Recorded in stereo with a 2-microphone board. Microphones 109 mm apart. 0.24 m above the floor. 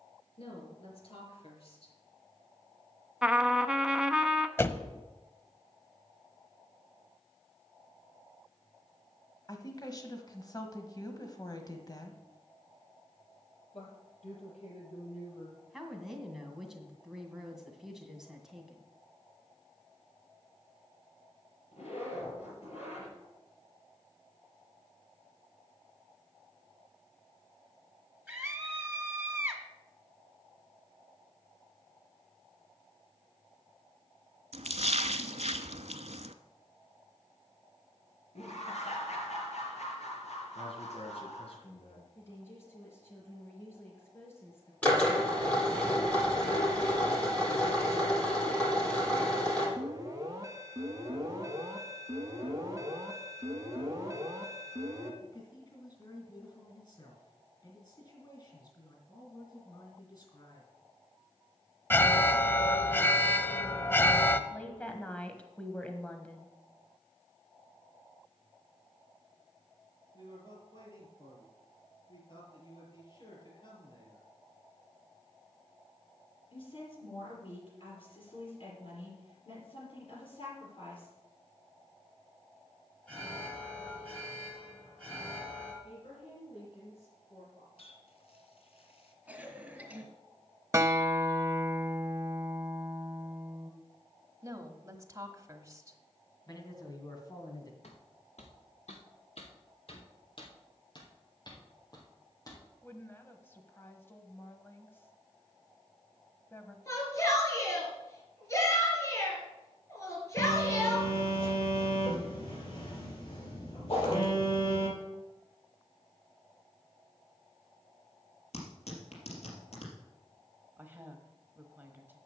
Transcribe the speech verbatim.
No, let's talk first. I think I should have consulted you before I did that. How were they to know which of the three roads the fugitives had taken? As regards your question, Dad. The dangers to which children were usually exposed in The cathedral is very beautiful in itself, and its situation is beyond all words of mine could describe. Late that night, we were in London. We were both waiting for you. We thought that you would be sure to come later. In a sense, more a week out of Cicely's egg money meant something of a sacrifice. Abraham Lincoln's forefather. No, let's talk first. Benedetto, you are falling into... Wouldn't that have surprised old Marlanx? Beverly... I'll kill you! Get out here! I'll kill you! I have, replied D'Artagnan.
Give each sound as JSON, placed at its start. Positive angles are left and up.
{"t": 0.4, "sound": "a woman speaking", "side_deg": 60, "distance_m": 4.5}
{"t": 3.2, "sound": "a trumpet", "side_deg": -10, "distance_m": 0.6}
{"t": 4.6, "sound": "a door slam", "side_deg": 20, "distance_m": 0.7}
{"t": 9.5, "sound": "a woman speaking", "side_deg": 35, "distance_m": 1.4}
{"t": 13.7, "sound": "a woman speaking", "side_deg": 80, "distance_m": 6.5}
{"t": 15.7, "sound": "a woman speaking", "side_deg": -5, "distance_m": 2.0}
{"t": 21.7, "sound": "a zipper", "side_deg": 65, "distance_m": 6.5}
{"t": 28.3, "sound": "a scream", "side_deg": -10, "distance_m": 1.3}
{"t": 34.5, "sound": "a splash", "side_deg": -85, "distance_m": 0.6}
{"t": 38.4, "sound": "laughter", "side_deg": 75, "distance_m": 4.5}
{"t": 40.5, "sound": "a man speaking", "side_deg": 65, "distance_m": 2.5}
{"t": 42.1, "sound": "a woman speaking", "side_deg": 25, "distance_m": 5.0}
{"t": 44.8, "sound": "a drill", "side_deg": 15, "distance_m": 5.5}
{"t": 49.8, "sound": "an alarm", "side_deg": -30, "distance_m": 1.7}
{"t": 55.2, "sound": "a man speaking", "side_deg": 40, "distance_m": 4.0}
{"t": 61.9, "sound": "an alarm", "side_deg": 20, "distance_m": 0.6}
{"t": 64.5, "sound": "a woman speaking", "side_deg": 10, "distance_m": 1.0}
{"t": 70.1, "sound": "a man speaking", "side_deg": 45, "distance_m": 4.5}
{"t": 76.5, "sound": "a woman speaking", "side_deg": 55, "distance_m": 5.5}
{"t": 83.1, "sound": "an alarm", "side_deg": 10, "distance_m": 3.5}
{"t": 85.8, "sound": "a woman speaking", "side_deg": 65, "distance_m": 4.0}
{"t": 87.8, "sound": "a running tap", "side_deg": 65, "distance_m": 2.0}
{"t": 89.3, "sound": "a cough", "side_deg": -10, "distance_m": 1.7}
{"t": 90.7, "sound": "a guitar", "side_deg": -25, "distance_m": 0.7}
{"t": 94.4, "sound": "a woman speaking", "side_deg": -30, "distance_m": 1.1}
{"t": 96.5, "sound": "a man speaking", "side_deg": 35, "distance_m": 2.5}
{"t": 97.8, "sound": "footsteps", "side_deg": 75, "distance_m": 2.5}
{"t": 102.8, "sound": "a woman speaking", "side_deg": 20, "distance_m": 1.3}
{"t": 106.9, "sound": "a shout", "side_deg": 25, "distance_m": 3.5}
{"t": 110.4, "sound": "a phone buzzing", "side_deg": 45, "distance_m": 4.0}
{"t": 113.9, "sound": "a whoosh", "side_deg": 55, "distance_m": 5.0}
{"t": 118.5, "sound": "tearing paper", "side_deg": 70, "distance_m": 3.5}
{"t": 120.8, "sound": "a woman speaking", "side_deg": -20, "distance_m": 1.2}